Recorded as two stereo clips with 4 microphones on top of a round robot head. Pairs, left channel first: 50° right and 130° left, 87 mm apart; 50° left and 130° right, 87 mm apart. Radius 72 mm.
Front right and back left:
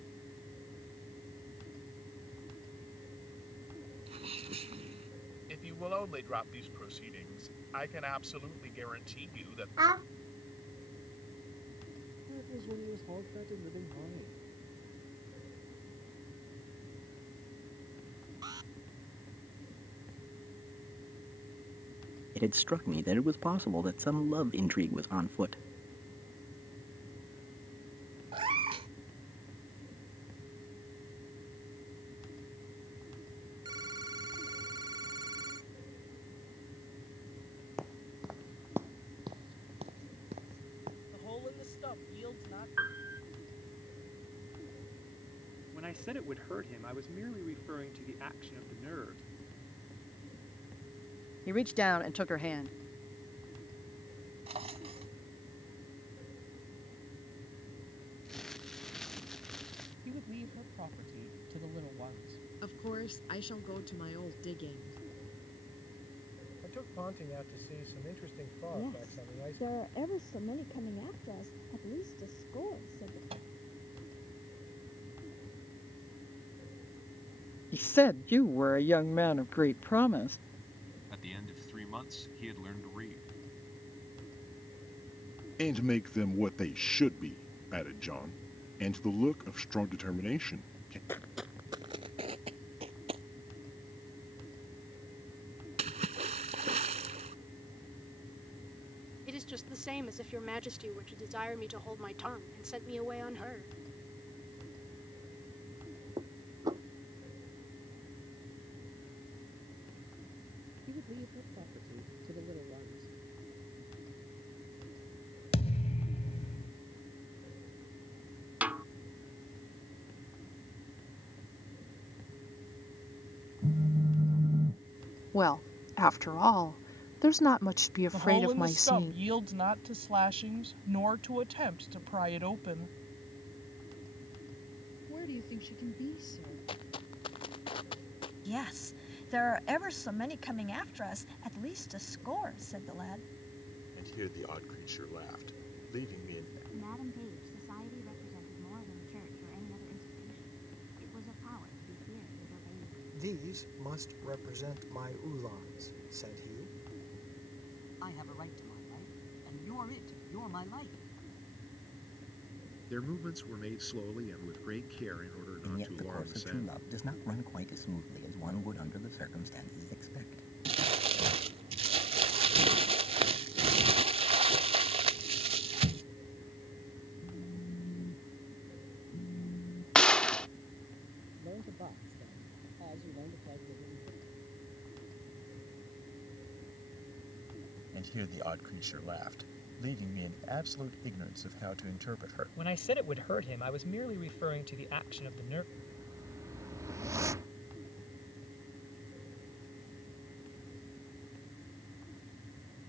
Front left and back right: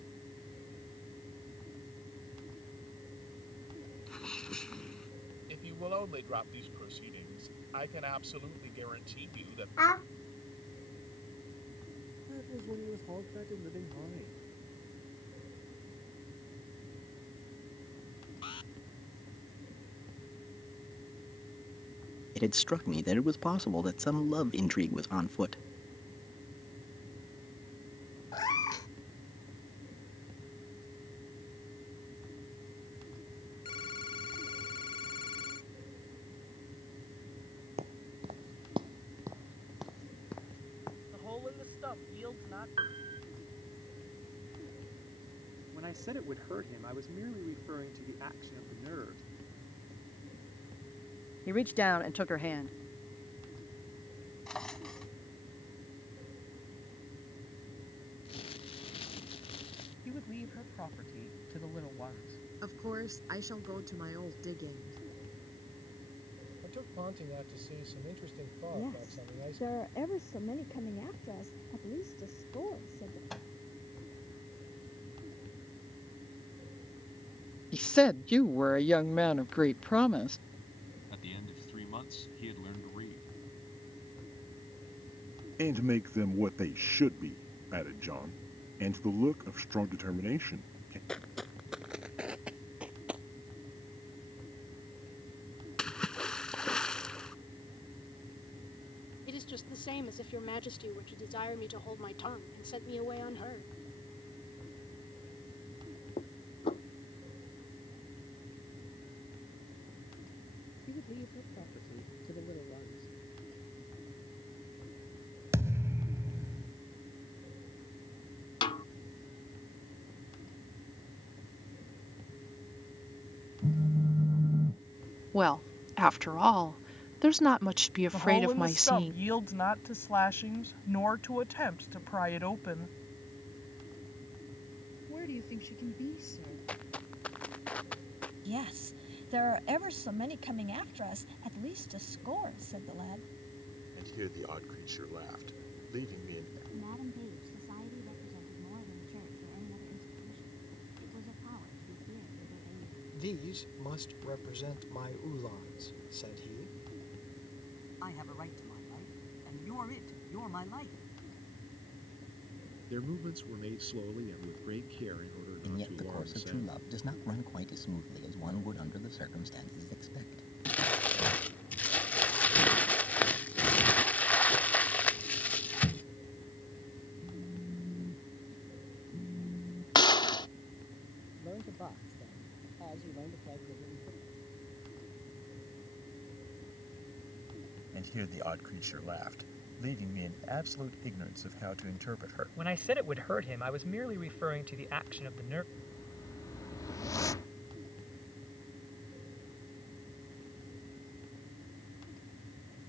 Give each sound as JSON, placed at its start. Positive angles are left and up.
{"t": 4.1, "sound": "a sneeze", "azimuth_deg": 135}
{"t": 5.5, "sound": "a woman speaking", "azimuth_deg": -150}
{"t": 9.8, "sound": "a child speaking", "azimuth_deg": 95}
{"t": 12.3, "sound": "a man speaking", "azimuth_deg": 170}
{"t": 18.4, "sound": "an alarm", "azimuth_deg": 80}
{"t": 22.4, "sound": "a man speaking", "azimuth_deg": 120}
{"t": 28.3, "sound": "a cat meowing", "azimuth_deg": 100}
{"t": 33.6, "sound": "a phone ringing", "azimuth_deg": 85}
{"t": 37.8, "sound": "footsteps", "azimuth_deg": -135}
{"t": 41.1, "sound": "a woman speaking", "azimuth_deg": -55}
{"t": 42.8, "sound": "a piano", "azimuth_deg": -165}
{"t": 45.7, "sound": "a man speaking", "azimuth_deg": -155}
{"t": 51.5, "sound": "a man speaking", "azimuth_deg": 5}
{"t": 54.5, "sound": "a drawer", "azimuth_deg": 135}
{"t": 58.2, "sound": "crumpling", "azimuth_deg": 35}
{"t": 60.0, "sound": "a woman speaking", "azimuth_deg": 125}
{"t": 62.6, "sound": "a woman speaking", "azimuth_deg": -75}
{"t": 66.6, "sound": "a man speaking", "azimuth_deg": -120}
{"t": 68.7, "sound": "a woman speaking", "azimuth_deg": -10}
{"t": 73.3, "sound": "a microwave", "azimuth_deg": 140}
{"t": 77.7, "sound": "a woman speaking", "azimuth_deg": -15}
{"t": 81.1, "sound": "a man speaking", "azimuth_deg": 40}
{"t": 85.6, "sound": "a man speaking", "azimuth_deg": -125}
{"t": 91.1, "sound": "footsteps", "azimuth_deg": -20}
{"t": 95.8, "sound": "a splash", "azimuth_deg": 135}
{"t": 99.3, "sound": "a woman speaking", "azimuth_deg": 45}
{"t": 106.2, "sound": "dishes clattering", "azimuth_deg": 80}
{"t": 110.9, "sound": "a woman speaking", "azimuth_deg": 90}
{"t": 115.5, "sound": "a thud", "azimuth_deg": -70}
{"t": 118.6, "sound": "a snare drum", "azimuth_deg": 55}
{"t": 123.6, "sound": "a phone buzzing", "azimuth_deg": 175}
{"t": 125.3, "sound": "a woman speaking", "azimuth_deg": -50}
{"t": 128.1, "sound": "a woman speaking", "azimuth_deg": 115}
{"t": 135.1, "sound": "a woman speaking", "azimuth_deg": -5}
{"t": 136.7, "sound": "footsteps", "azimuth_deg": -25}
{"t": 138.4, "sound": "a woman speaking", "azimuth_deg": -140}
{"t": 143.9, "sound": "a man speaking", "azimuth_deg": -95}
{"t": 146.7, "sound": "a woman speaking", "azimuth_deg": -155}
{"t": 153.1, "sound": "a man speaking", "azimuth_deg": 75}
{"t": 158.0, "sound": "a man speaking", "azimuth_deg": -5}
{"t": 162.9, "sound": "a man speaking", "azimuth_deg": -140}
{"t": 165.6, "sound": "a man speaking", "azimuth_deg": 10}
{"t": 170.7, "sound": "crumpling", "azimuth_deg": 125}
{"t": 177.2, "sound": "a phone buzzing", "azimuth_deg": -50}
{"t": 179.9, "sound": "a gunshot", "azimuth_deg": 25}
{"t": 181.4, "sound": "a man speaking", "azimuth_deg": 140}
{"t": 187.9, "sound": "a man speaking", "azimuth_deg": 175}
{"t": 192.6, "sound": "a man speaking", "azimuth_deg": -55}
{"t": 195.7, "sound": "a whoosh", "azimuth_deg": 85}